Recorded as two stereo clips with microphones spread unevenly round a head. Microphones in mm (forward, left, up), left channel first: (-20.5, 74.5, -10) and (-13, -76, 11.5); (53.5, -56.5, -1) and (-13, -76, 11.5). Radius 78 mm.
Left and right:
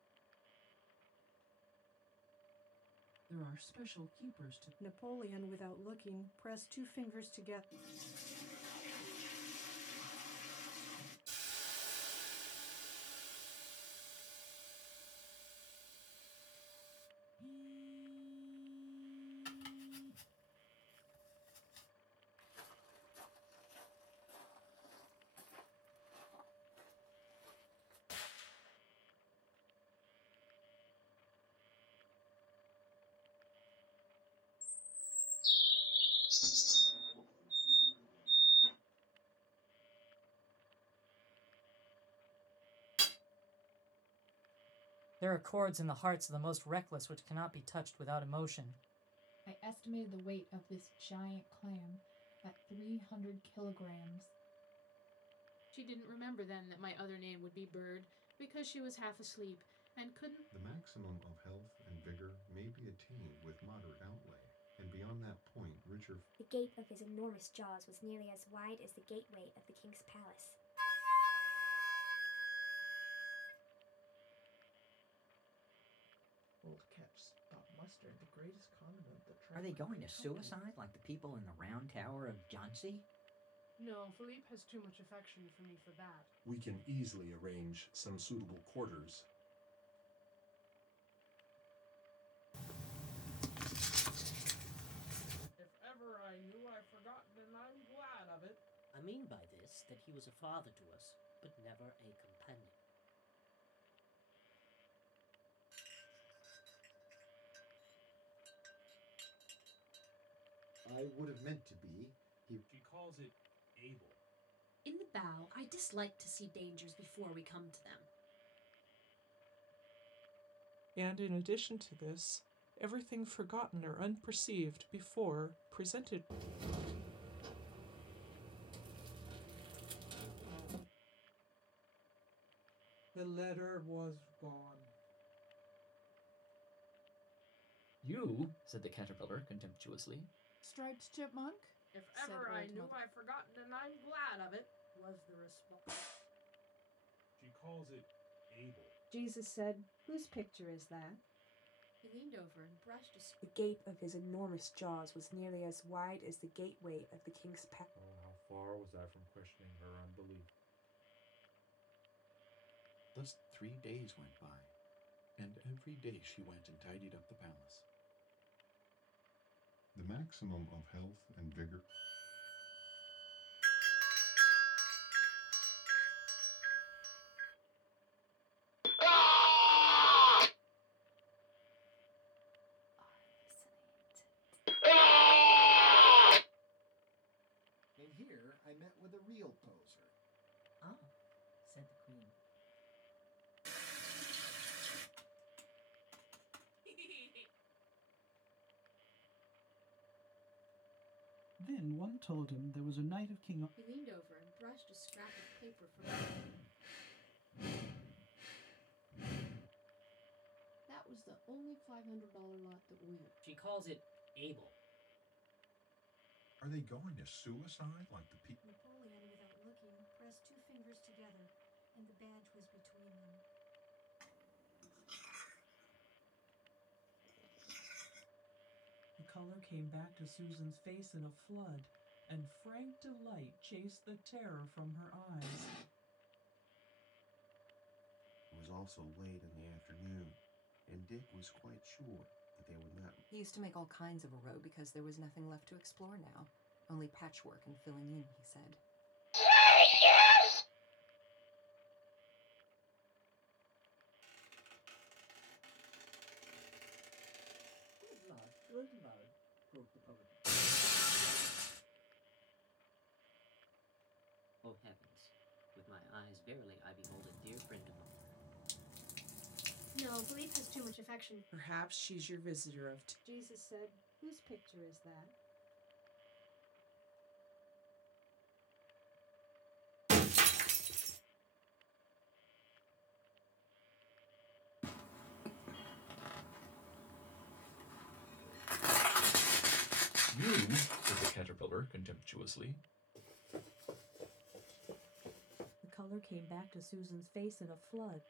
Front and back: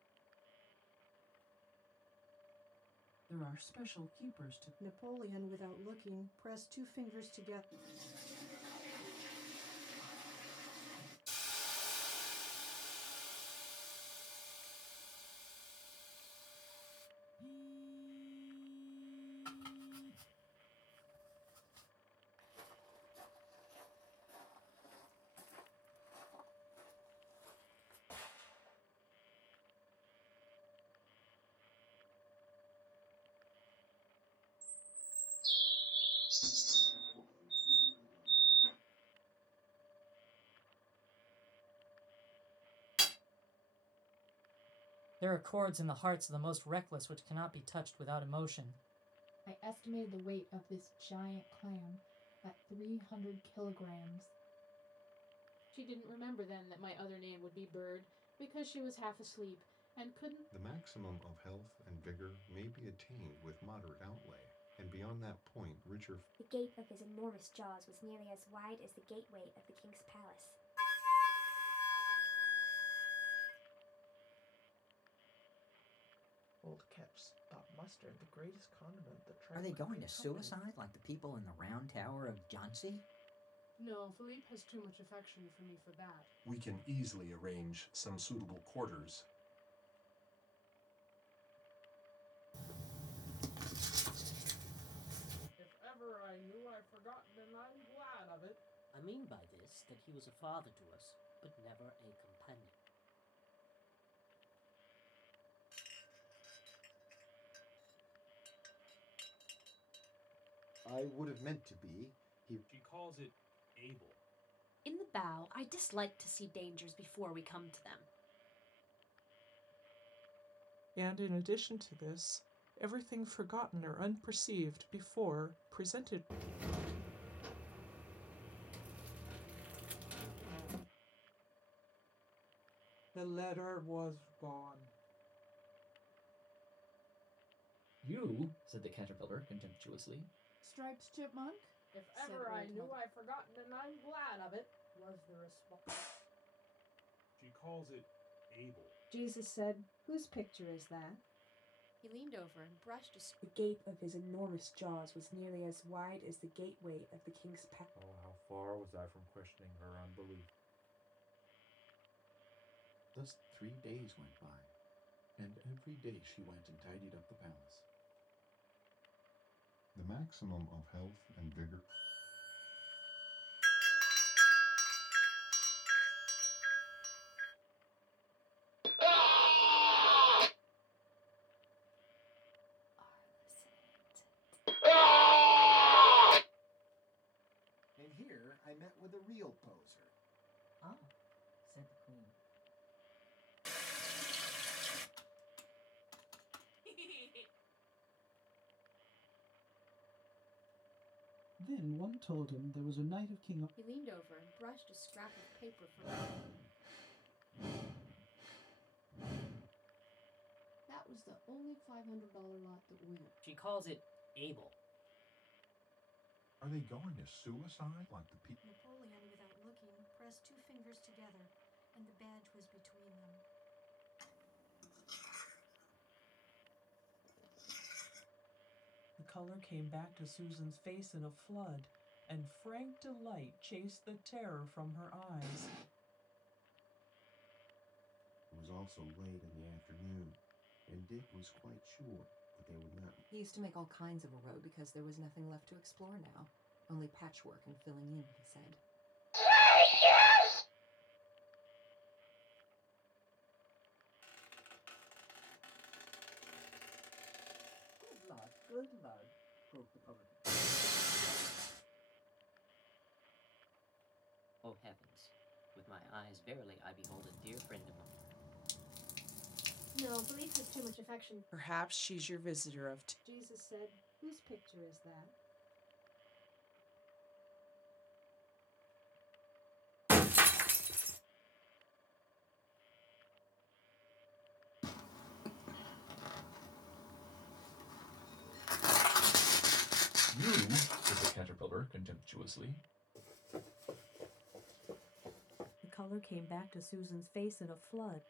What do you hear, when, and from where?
3.3 s a woman speaking: 45° right, 2 m
4.8 s a woman speaking: 155° left, 0.7 m
7.7 s a toilet flushing: 110° left, 1.0 m
11.3 s a hiss: 70° right, 1.7 m
17.4 s a phone buzzing: 5° left, 1.1 m
19.4 s chopping: 90° left, 1.6 m
22.4 s footsteps: 110° left, 1.9 m; by 28.0 s 40° right, 2 m
28.1 s a gunshot: 90° left, 0.5 m
34.6 s a bird: 160° left, 1.0 m
36.4 s a fire alarm: 110° left, 1.4 m
43.0 s hammering: 75° right, 1.9 m
45.2 s a man speaking: 155° right, 0.6 m
49.5 s a woman speaking: 45° left, 1.0 m
55.7 s a woman speaking: 65° left, 0.8 m
60.5 s a man speaking: 75° right, 1.1 m
66.4 s a woman speaking: 100° left, 0.8 m
70.8 s a flute: 30° right, 2 m
76.6 s a woman speaking: 70° right, 1.3 m
79.5 s a man speaking: straight ahead, 0.7 m
83.8 s a woman speaking: 15° left, 1.0 m
86.5 s a man speaking: 70° right, 1.8 m
92.5 s writing: 170° left, 0.6 m
95.6 s a woman speaking: 45° left, 0.9 m
98.9 s a man speaking: 45° left, 0.6 m
105.7 s a clink: 65° right, 1.8 m
110.8 s a man speaking: 60° right, 0.9 m
112.7 s a man speaking: 55° right, 1.8 m
114.8 s a woman speaking: 55° right, 1.0 m
121.0 s a woman speaking: 145° right, 0.5 m
126.3 s a cupboard door: 120° right, 0.6 m
133.2 s a woman speaking: 50° right, 0.9 m
138.0 s a man speaking: 155° left, 0.7 m
140.6 s a woman speaking: 145° left, 0.5 m
141.9 s a woman speaking: 80° left, 0.9 m
145.9 s a crack: 20° left, 0.7 m
147.4 s a man speaking: 15° right, 1.1 m
149.1 s a woman speaking: 5° left, 0.8 m
152.0 s a woman speaking: 70° right, 0.9 m
153.4 s a woman speaking: 155° left, 0.9 m
157.9 s a man speaking: 105° right, 0.7 m
163.2 s a man speaking: 145° left, 0.9 m
169.9 s a man speaking: 55° left, 1.0 m
171.9 s a violin: 35° right, 2.5 m
173.6 s a doorbell: 70° right, 1.2 m
178.8 s a scream: 160° left, 1.2 m
183.0 s whispering: straight ahead, 0.5 m
184.7 s a scream: 65° left, 1.0 m
188.0 s a man speaking: 25° right, 1.7 m
190.8 s a woman speaking: 150° left, 1.6 m
193.7 s a running tap: 75° right, 1.3 m
195.2 s typing on a keyboard: 15° right, 0.9 m
196.8 s a giggle: 55° right, 1.9 m
201.6 s a man speaking: 170° right, 0.8 m
203.8 s a woman speaking: 50° right, 1.5 m
205.1 s breathing: 125° left, 0.7 m
210.9 s a woman speaking: 20° left, 0.8 m
213.4 s a man speaking: 45° right, 1.4 m
216.6 s a man speaking: 110° left, 1.5 m
218.6 s a woman speaking: 70° right, 1.9 m
224.2 s cutlery clinking: 10° right, 0.7 m
229.2 s a woman speaking: 65° right, 2.0 m
235.4 s an explosion: 150° left, 1.4 m
238.5 s a man speaking: 115° left, 1.5 m
243.3 s a woman speaking: 150° left, 0.8 m
249.3 s a scream: 65° left, 0.7 m
254.2 s a squeak: 50° right, 1.4 m
258.0 s a man speaking: 30° right, 1.0 m
260.4 s breaking glass: 155° left, 1.6 m
264.6 s a man speaking: 70° right, 1.6 m
267.0 s dripping: 20° left, 0.6 m
269.9 s a woman speaking: 115° left, 1.4 m
271.5 s a woman speaking: 65° right, 0.7 m
273.2 s a woman speaking: 155° right, 0.6 m
280.1 s breaking glass: 115° right, 0.6 m
284.8 s tearing paper: 15° left, 0.6 m
290.3 s a man speaking: 135° left, 1.3 m
293.1 s running footsteps: straight ahead, 1.3 m; by 295.7 s 85° left, 1.7 m
295.8 s a woman speaking: 10° right, 0.5 m